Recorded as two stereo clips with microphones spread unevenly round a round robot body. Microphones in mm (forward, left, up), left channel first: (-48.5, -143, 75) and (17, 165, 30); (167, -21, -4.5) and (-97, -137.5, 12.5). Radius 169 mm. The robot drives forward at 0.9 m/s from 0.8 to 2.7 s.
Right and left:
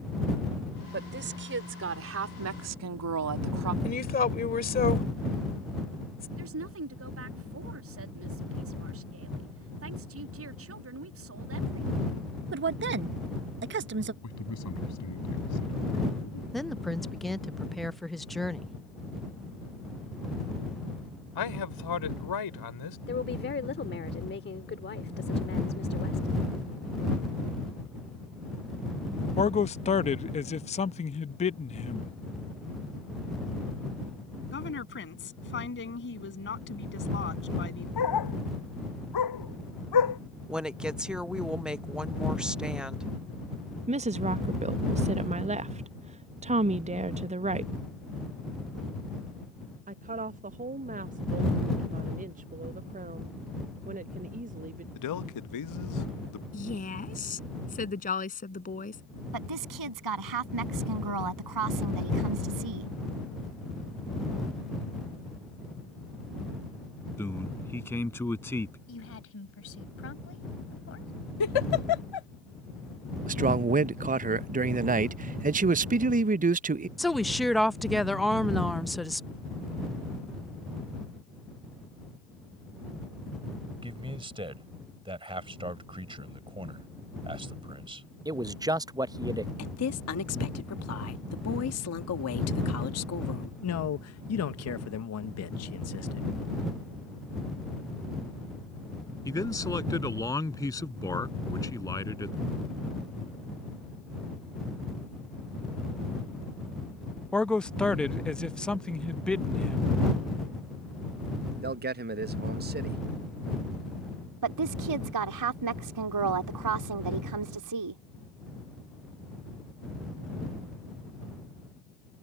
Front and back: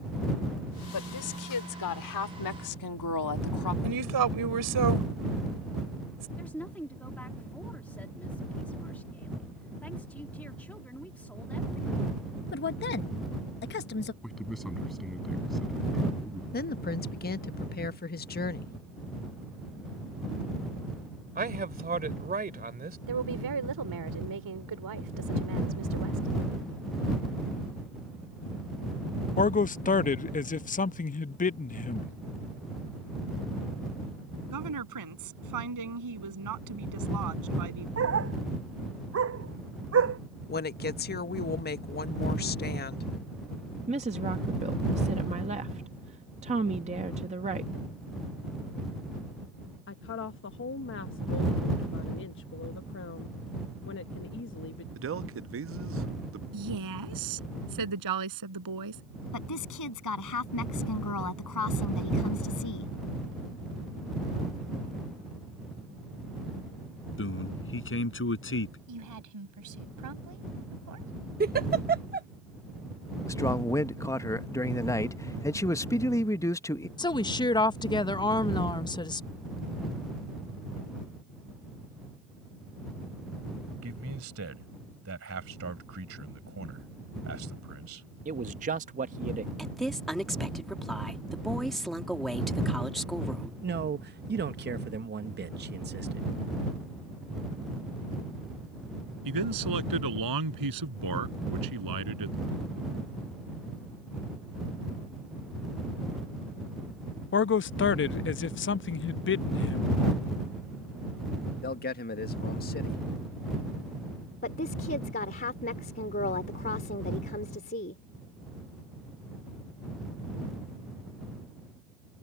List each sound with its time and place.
0.9 s a woman speaking: 20° left; by 3.7 s 45° left
3.8 s a woman speaking: 165° right
6.4 s a woman speaking: 110° left
12.5 s a woman speaking: 55° left
14.2 s a man speaking: 65° right
16.5 s a woman speaking: 5° right
21.4 s a man speaking: 100° right
23.1 s a woman speaking: 160° right
29.4 s a man speaking: 30° right
34.5 s a woman speaking: 155° right
38.0 s a dog barking: 120° right
40.5 s a woman speaking: straight ahead
43.9 s a woman speaking: 135° left
49.9 s a woman speaking: 35° left
55.0 s a man speaking: 120° right
56.5 s a woman speaking: 165° right
59.3 s a woman speaking: 60° left
67.2 s a man speaking: 20° right
68.9 s a woman speaking: 145° right
71.4 s a giggle: 100° right
73.3 s a man speaking: 90° left
77.0 s a woman speaking: 10° left
83.8 s a man speaking: 150° left
88.2 s a man speaking: 145° left
89.6 s a woman speaking: 65° right
93.6 s a man speaking: 115° right
99.2 s a man speaking: straight behind
107.3 s a man speaking: 10° right
111.6 s a man speaking: 55° left
114.4 s a woman speaking: 85° left